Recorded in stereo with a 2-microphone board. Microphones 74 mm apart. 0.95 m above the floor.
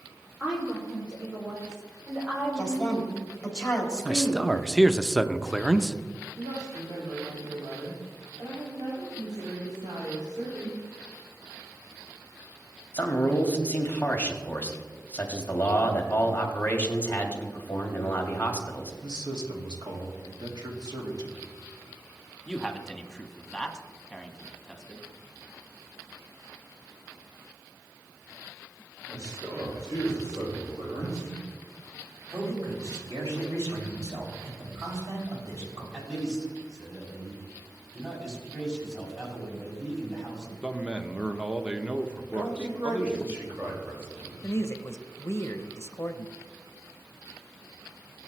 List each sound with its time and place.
0.4 s a woman speaking: 20° right (ahead or behind), 3 m
2.6 s a woman speaking: 10° left (ahead or behind), 4.5 m
4.0 s a man speaking: 5° right (ahead or behind), 0.6 m
6.3 s a woman speaking: 75° right (ahead or behind), 5.5 m
12.9 s a man speaking: 25° left (ahead or behind), 1.9 m
19.0 s a man speaking: 65° right (ahead or behind), 2 m
22.5 s a man speaking: 5° left (ahead or behind), 1.3 m
29.1 s a man speaking: 70° right (ahead or behind), 5 m
32.3 s a man speaking: 50° right (ahead or behind), 5.5 m
35.9 s a man speaking: 10° right (ahead or behind), 6 m
40.6 s a man speaking: 15° right (ahead or behind), 0.8 m
42.3 s a man speaking: 30° right (ahead or behind), 5 m
44.4 s a woman speaking: 40° left (ahead or behind), 0.7 m